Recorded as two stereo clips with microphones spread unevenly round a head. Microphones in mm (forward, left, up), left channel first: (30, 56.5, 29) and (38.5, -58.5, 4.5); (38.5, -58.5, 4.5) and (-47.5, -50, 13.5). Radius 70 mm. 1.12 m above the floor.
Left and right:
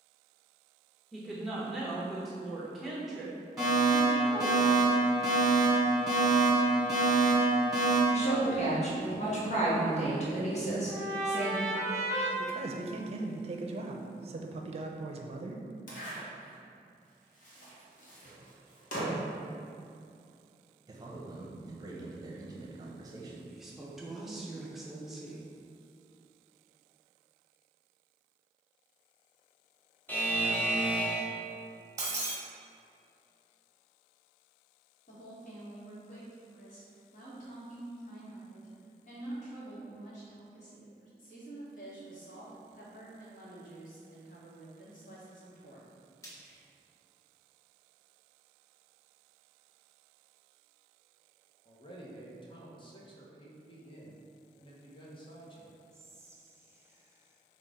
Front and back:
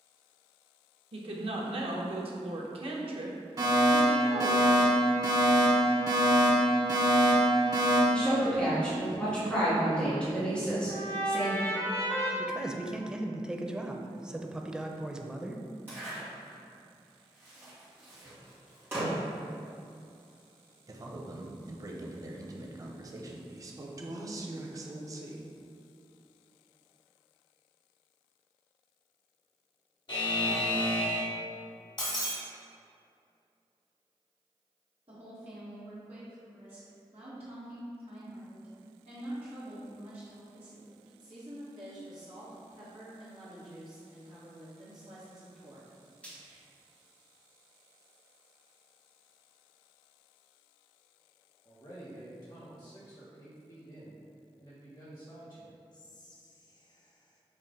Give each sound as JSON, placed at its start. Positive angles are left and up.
{"t": 1.1, "sound": "a woman speaking", "azimuth_deg": -175, "distance_m": 0.8}
{"t": 3.6, "sound": "a fire alarm", "azimuth_deg": -160, "distance_m": 1.8}
{"t": 8.1, "sound": "a woman speaking", "azimuth_deg": 70, "distance_m": 1.2}
{"t": 10.9, "sound": "a trumpet", "azimuth_deg": 65, "distance_m": 1.0}
{"t": 12.4, "sound": "a man speaking", "azimuth_deg": -100, "distance_m": 0.5}
{"t": 15.9, "sound": "a zipper", "azimuth_deg": 100, "distance_m": 1.2}
{"t": 20.9, "sound": "a man speaking", "azimuth_deg": -140, "distance_m": 0.7}
{"t": 23.5, "sound": "a woman speaking", "azimuth_deg": -155, "distance_m": 0.6}
{"t": 30.1, "sound": "a buzzer", "azimuth_deg": 15, "distance_m": 1.0}
{"t": 32.0, "sound": "breaking glass", "azimuth_deg": -20, "distance_m": 1.3}
{"t": 35.1, "sound": "a woman speaking", "azimuth_deg": 135, "distance_m": 1.6}
{"t": 41.2, "sound": "a woman speaking", "azimuth_deg": 115, "distance_m": 1.2}
{"t": 46.2, "sound": "frying", "azimuth_deg": 70, "distance_m": 0.7}
{"t": 51.6, "sound": "a man speaking", "azimuth_deg": 45, "distance_m": 1.0}
{"t": 55.9, "sound": "whispering", "azimuth_deg": -30, "distance_m": 0.9}